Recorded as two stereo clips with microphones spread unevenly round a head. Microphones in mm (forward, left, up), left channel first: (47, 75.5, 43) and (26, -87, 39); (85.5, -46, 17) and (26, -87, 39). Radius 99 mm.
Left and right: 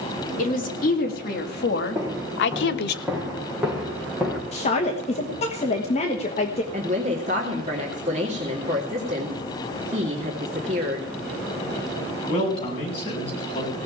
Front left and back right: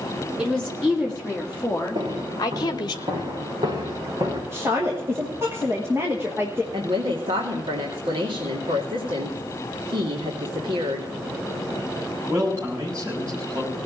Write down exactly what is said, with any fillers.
It was either three or four. I can't be sure. Charlotte is an excellent manager. I did. And when they sought him for an explanation and for assistance, he had disappeared. Well, Tommy, said Missus Clark.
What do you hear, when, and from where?
0.4 s a woman speaking: 130° left, 3 m; by 3.0 s 65° left, 1.2 m
1.9 s footsteps: straight behind, 5 m; by 4.4 s 175° left, 3.5 m
4.5 s a woman speaking: 140° left, 1.4 m
6.7 s a woman speaking: 150° right, 2.5 m
12.3 s a man speaking: 145° left, 6 m